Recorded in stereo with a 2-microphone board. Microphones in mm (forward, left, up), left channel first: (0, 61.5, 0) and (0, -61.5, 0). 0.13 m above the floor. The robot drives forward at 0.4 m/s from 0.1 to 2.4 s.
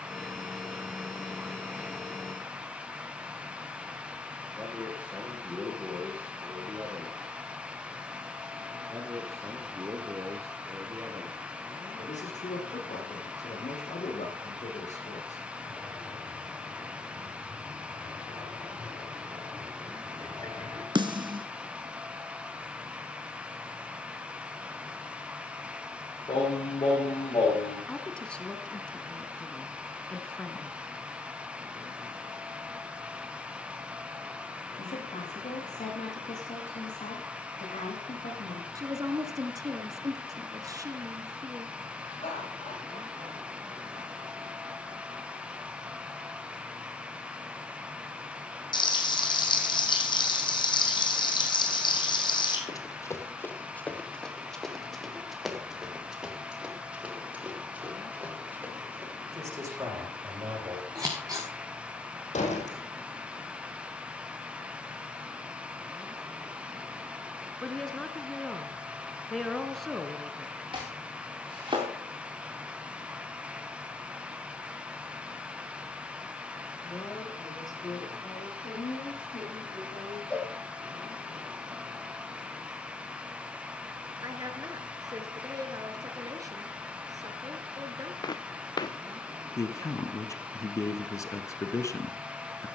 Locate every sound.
4.6 s a man speaking: 5° right (ahead or behind), 4 m
8.9 s a man speaking: 25° right (ahead or behind), 2 m
12.0 s a man speaking: 75° left (ahead or behind), 7 m
15.6 s breathing: 35° left (ahead or behind), 6 m
20.9 s a snare drum: 40° right (ahead or behind), 0.6 m
26.3 s singing: 45° left (ahead or behind), 7.5 m
27.9 s a woman speaking: 10° left (ahead or behind), 1.4 m
34.8 s a woman speaking: 80° left, 7.5 m
38.8 s a woman speaking: 30° right (ahead or behind), 1.4 m
42.0 s laughter: 80° left, 9.5 m
48.7 s frying: 40° left (ahead or behind), 3 m
52.7 s running footsteps: 30° left (ahead or behind), 1.3 m; by 59.1 s 15° right (ahead or behind), 4.5 m
59.2 s a man speaking: 25° right (ahead or behind), 7 m
61.0 s scissors: 30° right (ahead or behind), 4 m
62.3 s a door slam: 75° left (ahead or behind), 3 m
67.6 s a woman speaking: 5° left (ahead or behind), 1.2 m
70.7 s chopping: 45° right (ahead or behind), 4.5 m
76.8 s a woman speaking: 30° left (ahead or behind), 4.5 m
78.6 s a woman speaking: 75° left (ahead or behind), 8 m
80.3 s a cowbell: 10° left (ahead or behind), 3 m
84.2 s a woman speaking: 30° right (ahead or behind), 2 m
88.2 s footsteps: 35° left (ahead or behind), 0.6 m
89.6 s a man speaking: 25° left (ahead or behind), 1.3 m